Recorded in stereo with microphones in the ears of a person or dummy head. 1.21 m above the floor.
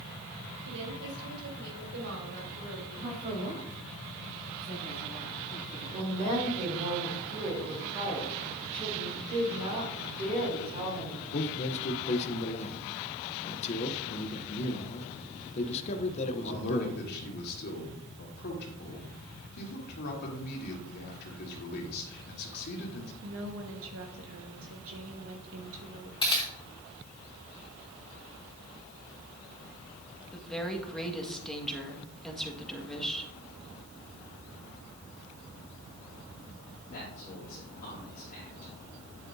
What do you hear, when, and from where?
0.6 s a woman speaking: 65° right (ahead or behind), 4 m
3.0 s a woman speaking: 50° right (ahead or behind), 5 m
5.9 s a woman speaking: 35° right (ahead or behind), 5 m
11.3 s a man speaking: 40° left (ahead or behind), 0.7 m
16.4 s a man speaking: 60° left (ahead or behind), 2 m
23.2 s a woman speaking: 70° right (ahead or behind), 1.1 m
26.2 s a camera shutter: 25° left (ahead or behind), 1.7 m
30.3 s a woman speaking: 5° left (ahead or behind), 1.5 m
36.9 s a man speaking: 55° left (ahead or behind), 3 m